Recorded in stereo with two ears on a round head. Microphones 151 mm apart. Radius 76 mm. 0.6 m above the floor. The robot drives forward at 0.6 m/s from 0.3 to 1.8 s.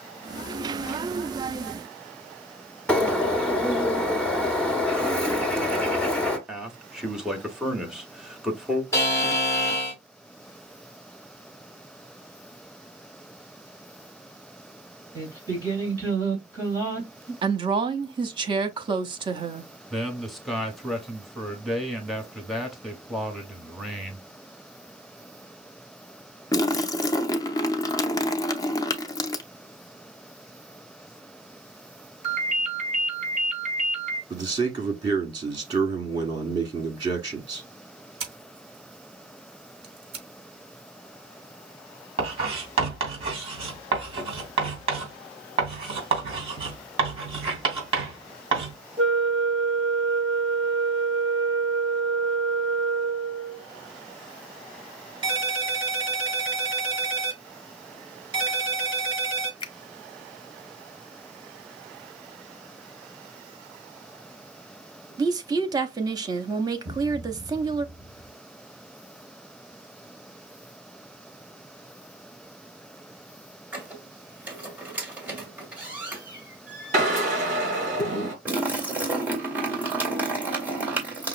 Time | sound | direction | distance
2.9 | a bird | 5° left (ahead or behind) | 1.2 m
6.5 | a man speaking | 5° right (ahead or behind) | 0.9 m
8.9 | a buzzer | 15° left (ahead or behind) | 1.5 m
15.2 | singing | 25° right (ahead or behind) | 3 m
17.4 | a woman speaking | 30° right (ahead or behind) | 0.6 m
19.9 | a man speaking | centre (ahead or behind) | 0.9 m
26.5 | a splash | 20° left (ahead or behind) | 0.6 m
32.2 | a ringtone | 50° right (ahead or behind) | 3.5 m
34.3 | a man speaking | 25° right (ahead or behind) | 1.3 m
38.2 | scissors | 40° right (ahead or behind) | 2.5 m
42.2 | writing | 35° right (ahead or behind) | 2.5 m
49.0 | a flute | 50° right (ahead or behind) | 3 m
55.2 | a ringtone | 35° right (ahead or behind) | 4 m
59.6 | a finger snap | 30° left (ahead or behind) | 0.6 m
65.2 | a woman speaking | 25° right (ahead or behind) | 0.6 m
66.8 | a thud | 35° right (ahead or behind) | 3.5 m
73.7 | a squeak | 10° right (ahead or behind) | 1.9 m
76.9 | a drill | 45° right (ahead or behind) | 3 m
78.5 | a splash | 10° right (ahead or behind) | 1.9 m